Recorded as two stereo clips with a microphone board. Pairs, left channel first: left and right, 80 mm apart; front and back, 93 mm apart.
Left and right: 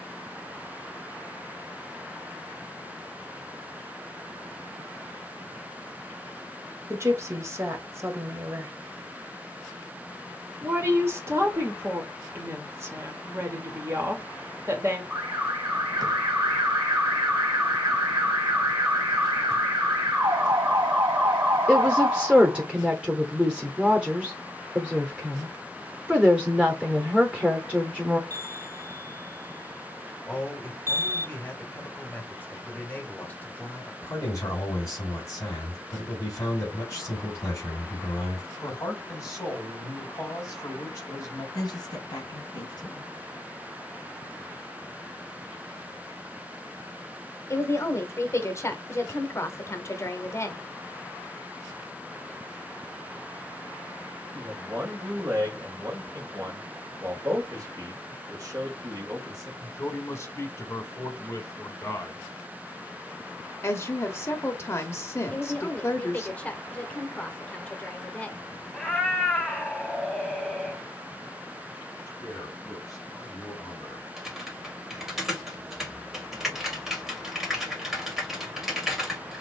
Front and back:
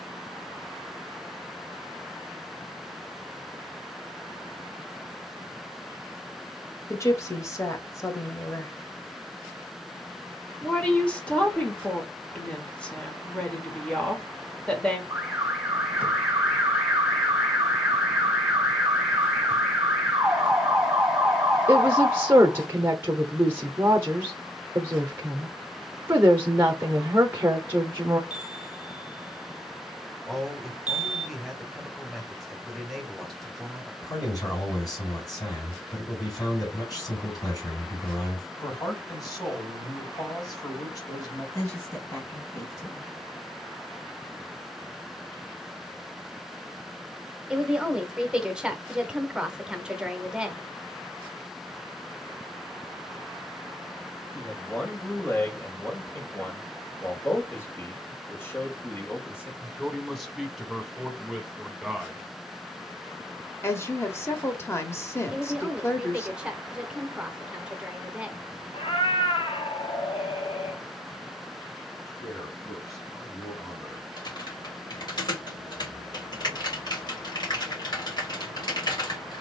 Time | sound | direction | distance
6.9 | a woman speaking | 45° right | 1.5 m
10.6 | a woman speaking | 65° right | 1.6 m
15.1 | an alarm | 105° right | 1.8 m
21.7 | a woman speaking | 150° right | 1.0 m
28.3 | a chime | 105° left | 1.1 m
30.3 | a man speaking | 85° left | 1.4 m
34.0 | a man speaking | 45° left | 4 m
38.6 | a man speaking | 45° left | 3.5 m
41.5 | a woman speaking | 55° left | 3.5 m
47.5 | a woman speaking | 105° left | 0.9 m
54.3 | a man speaking | 55° right | 2.5 m
59.6 | a man speaking | 90° left | 1.6 m
63.6 | a woman speaking | 45° left | 1.0 m
65.3 | a woman speaking | 125° left | 1.0 m
68.7 | a cat meowing | 5° left | 1.1 m
72.1 | a man speaking | 50° left | 3.5 m
74.2 | typing on a keyboard | 5° right | 2 m